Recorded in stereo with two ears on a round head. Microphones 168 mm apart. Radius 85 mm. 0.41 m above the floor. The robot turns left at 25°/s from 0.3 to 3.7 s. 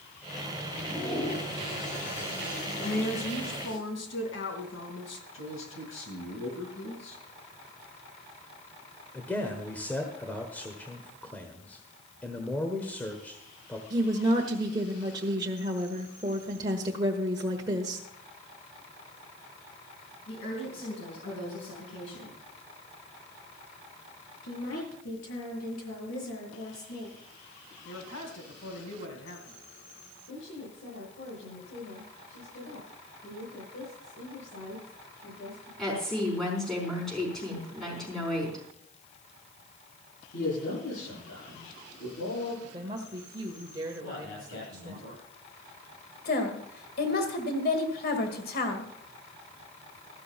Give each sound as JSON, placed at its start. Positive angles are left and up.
{"t": 0.8, "sound": "a toilet flushing", "azimuth_deg": 165, "distance_m": 6.5}
{"t": 2.8, "sound": "a woman speaking", "side_deg": 60, "distance_m": 3.0}
{"t": 5.3, "sound": "a man speaking", "side_deg": 75, "distance_m": 6.5}
{"t": 9.1, "sound": "a man speaking", "side_deg": 10, "distance_m": 1.3}
{"t": 13.9, "sound": "a woman speaking", "side_deg": -25, "distance_m": 1.3}
{"t": 20.3, "sound": "a woman speaking", "side_deg": 70, "distance_m": 4.0}
{"t": 24.4, "sound": "a woman speaking", "side_deg": 85, "distance_m": 7.5}
{"t": 27.9, "sound": "a man speaking", "side_deg": 70, "distance_m": 3.0}
{"t": 30.3, "sound": "a woman speaking", "side_deg": 80, "distance_m": 9.0}
{"t": 35.8, "sound": "a woman speaking", "side_deg": 0, "distance_m": 4.5}
{"t": 40.3, "sound": "a man speaking", "side_deg": 80, "distance_m": 9.5}
{"t": 42.6, "sound": "a woman speaking", "side_deg": -25, "distance_m": 1.3}
{"t": 44.0, "sound": "a man speaking", "side_deg": 75, "distance_m": 9.0}
{"t": 46.2, "sound": "a woman speaking", "side_deg": 55, "distance_m": 1.9}